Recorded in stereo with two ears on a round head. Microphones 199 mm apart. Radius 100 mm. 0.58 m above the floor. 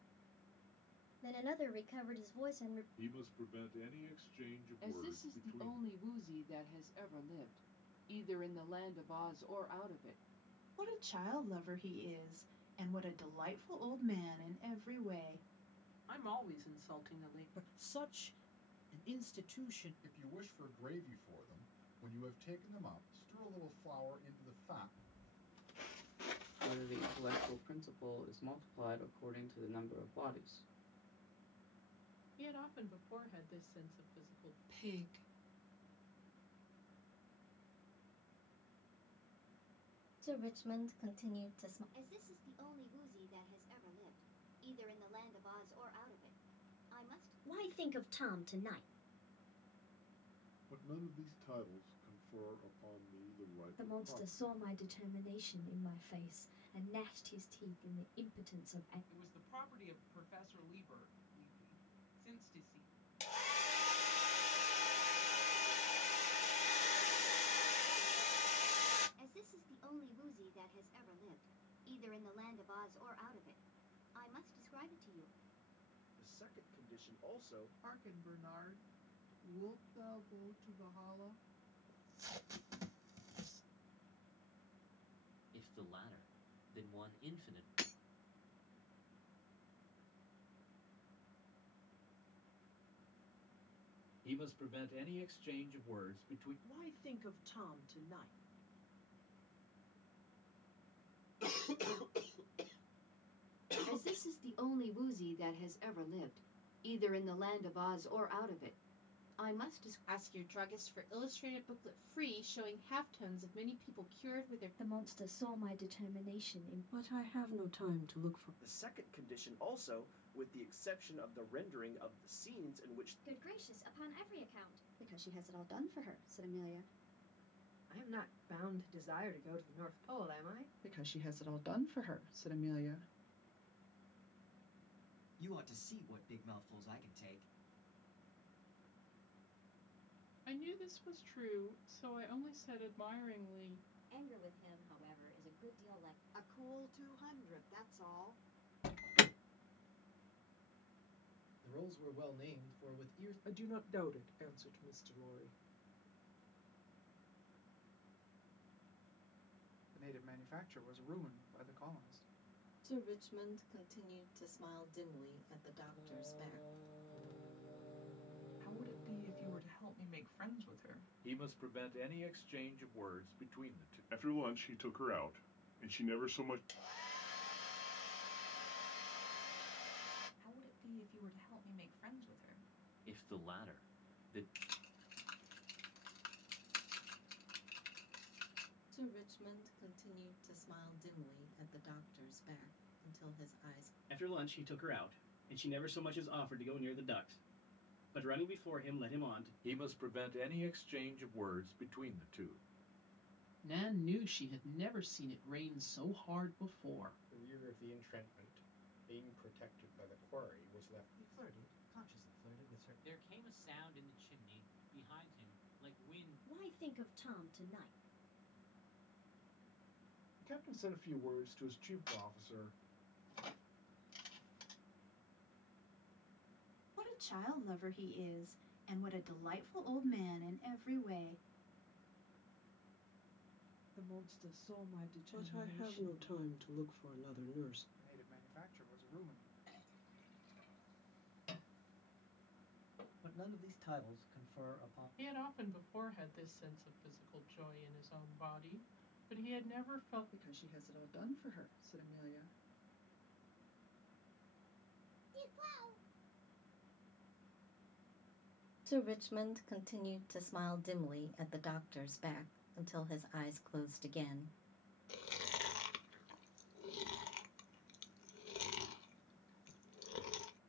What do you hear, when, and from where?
1.2 s a woman speaking: 15° left (ahead or behind), 0.7 m
3.0 s a man speaking: 25° left (ahead or behind), 1.1 m
4.8 s a woman speaking: 20° left (ahead or behind), 0.6 m
10.8 s a woman speaking: 20° right (ahead or behind), 1.0 m
16.1 s a woman speaking: 55° left (ahead or behind), 1.8 m
17.6 s a man speaking: 30° left (ahead or behind), 0.6 m
20.0 s a man speaking: 30° left (ahead or behind), 1.5 m
25.0 s footsteps: 5° left (ahead or behind), 0.9 m; by 27.6 s 70° left (ahead or behind), 1.5 m
26.6 s a man speaking: 55° left (ahead or behind), 1.3 m
32.4 s a woman speaking: 50° left (ahead or behind), 1.8 m
34.7 s a woman speaking: 25° right (ahead or behind), 0.8 m
40.2 s a woman speaking: 10° left (ahead or behind), 1.2 m
41.9 s a woman speaking: 25° right (ahead or behind), 0.8 m
47.5 s a woman speaking: 45° left (ahead or behind), 1.5 m
50.7 s a man speaking: 35° left (ahead or behind), 0.8 m
53.8 s a woman speaking: 60° left (ahead or behind), 1.5 m
59.1 s a woman speaking: 30° left (ahead or behind), 1.4 m
63.2 s a hair dryer: 30° left (ahead or behind), 0.7 m
69.2 s a woman speaking: 5° left (ahead or behind), 1.1 m
76.2 s a man speaking: 15° left (ahead or behind), 1.6 m
77.8 s a woman speaking: 15° right (ahead or behind), 1.1 m
81.9 s tape being pulled: 15° right (ahead or behind), 0.6 m
85.5 s a man speaking: 20° left (ahead or behind), 1.0 m
87.8 s breaking glass: 45° left (ahead or behind), 0.7 m
94.2 s a man speaking: 25° left (ahead or behind), 1.3 m
96.6 s a woman speaking: 15° left (ahead or behind), 1.5 m
101.4 s a cough: 35° left (ahead or behind), 1.1 m
103.9 s a woman speaking: 55° left (ahead or behind), 1.3 m
110.1 s a woman speaking: 25° left (ahead or behind), 0.8 m
114.8 s a woman speaking: 5° left (ahead or behind), 1.1 m
116.9 s a woman speaking: 5° right (ahead or behind), 0.9 m
118.6 s a man speaking: 10° left (ahead or behind), 0.9 m
123.2 s a woman speaking: 45° left (ahead or behind), 1.3 m
125.0 s a woman speaking: 15° right (ahead or behind), 0.8 m
127.9 s a woman speaking: 25° right (ahead or behind), 0.9 m
130.8 s a woman speaking: 5° left (ahead or behind), 0.8 m
135.4 s a man speaking: 50° left (ahead or behind), 1.4 m
140.5 s a woman speaking: 35° left (ahead or behind), 0.9 m
144.1 s a woman speaking: 30° right (ahead or behind), 1.1 m
146.3 s a woman speaking: 20° left (ahead or behind), 1.4 m
148.8 s an alarm: 50° left (ahead or behind), 0.5 m
151.6 s a man speaking: 40° left (ahead or behind), 1.7 m
153.4 s a woman speaking: 45° left (ahead or behind), 1.3 m
159.9 s a man speaking: centre (ahead or behind), 1.1 m
162.8 s a woman speaking: 20° left (ahead or behind), 1.0 m
165.8 s singing: 20° left (ahead or behind), 0.7 m
168.6 s a woman speaking: 35° left (ahead or behind), 1.8 m
171.2 s a man speaking: 10° left (ahead or behind), 0.8 m
174.1 s a man speaking: 10° left (ahead or behind), 0.6 m
176.7 s a hair dryer: 60° left (ahead or behind), 1.1 m
180.4 s a woman speaking: 30° left (ahead or behind), 1.5 m
183.1 s a man speaking: 5° left (ahead or behind), 0.6 m
184.6 s keys jangling: 40° left (ahead or behind), 0.8 m
188.9 s a woman speaking: 45° left (ahead or behind), 1.2 m
194.1 s a man speaking: 45° left (ahead or behind), 0.9 m
199.6 s a man speaking: 10° right (ahead or behind), 0.7 m
203.6 s a woman speaking: 5° right (ahead or behind), 1.0 m
207.3 s a man speaking: 30° left (ahead or behind), 1.1 m
211.2 s a man speaking: 60° left (ahead or behind), 1.8 m
213.0 s a man speaking: 25° left (ahead or behind), 1.4 m
216.5 s a woman speaking: 35° left (ahead or behind), 0.7 m
220.4 s a man speaking: 15° left (ahead or behind), 1.0 m
222.1 s a crack: 20° left (ahead or behind), 1.1 m
227.0 s a woman speaking: 55° left (ahead or behind), 1.6 m
234.0 s a woman speaking: centre (ahead or behind), 0.7 m
235.3 s a woman speaking: 30° left (ahead or behind), 1.2 m
238.0 s a man speaking: 15° left (ahead or behind), 1.0 m
239.7 s a clink: 35° left (ahead or behind), 1.4 m
243.2 s a man speaking: 40° left (ahead or behind), 1.5 m
245.2 s a woman speaking: 35° left (ahead or behind), 1.6 m
250.3 s a woman speaking: 30° left (ahead or behind), 1.2 m
255.3 s a child speaking: 25° right (ahead or behind), 0.6 m
258.9 s a woman speaking: 10° left (ahead or behind), 0.7 m
265.1 s chewing: 60° left (ahead or behind), 0.5 m